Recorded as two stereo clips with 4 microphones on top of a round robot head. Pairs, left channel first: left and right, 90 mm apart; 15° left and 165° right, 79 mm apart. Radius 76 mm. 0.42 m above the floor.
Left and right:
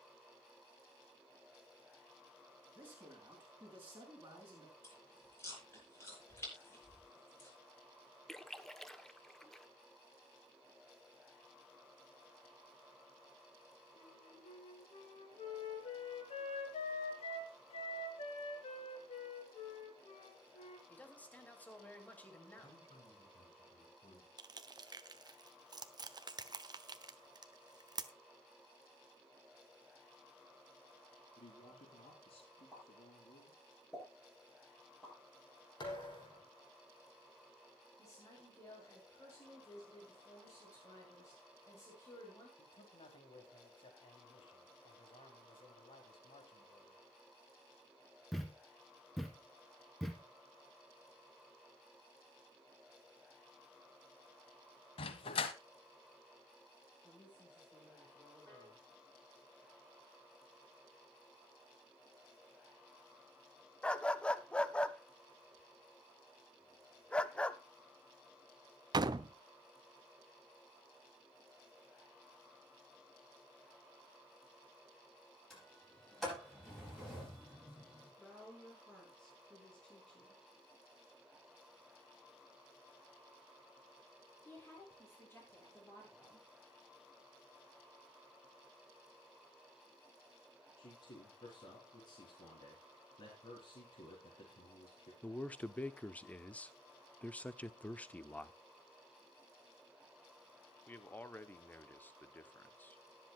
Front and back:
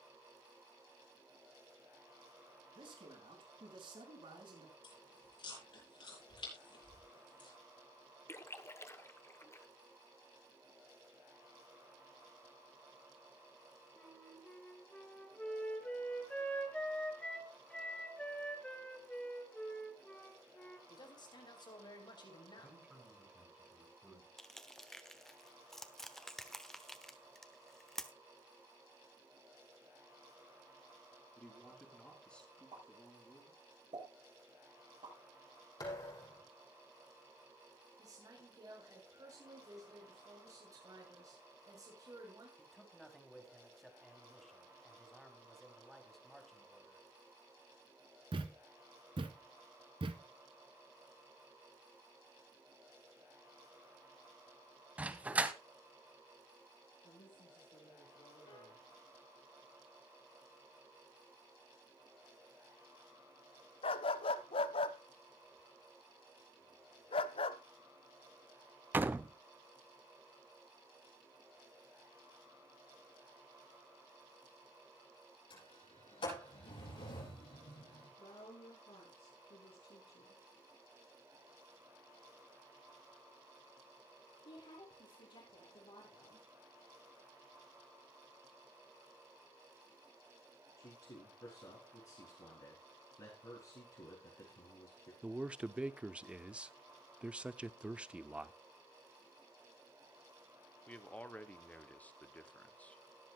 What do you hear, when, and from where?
2.8 s a man speaking: 160° right, 4.5 m
4.8 s chewing: 25° left, 8.5 m
8.3 s a splash: 5° left, 1.3 m
14.0 s a flute: 85° left, 4.5 m
20.9 s a man speaking: 20° left, 3 m
22.6 s a man speaking: 115° left, 5.5 m
24.4 s crushing: 70° right, 1.1 m
31.4 s a man speaking: 90° left, 4.5 m
32.7 s a pop: 175° left, 9 m
35.8 s a thud: 50° left, 5.5 m
38.0 s a woman speaking: 150° left, 6.5 m
42.6 s a man speaking: 100° left, 3.5 m
48.3 s a thud: straight behind, 1.0 m
55.0 s a dog barking: 120° left, 1.0 m
57.0 s a woman speaking: 15° left, 4.5 m
58.5 s a piano: 10° left, 7.5 m
63.8 s a dog barking: 10° left, 0.7 m
68.9 s a door slam: 110° right, 0.7 m
75.5 s a sliding door: straight ahead, 9.5 m
78.2 s a woman speaking: 10° left, 6 m
84.5 s a woman speaking: 25° left, 7.5 m
90.8 s a man speaking: 55° left, 4.5 m
95.2 s a man speaking: 140° left, 0.8 m
100.9 s a man speaking: 55° left, 1.2 m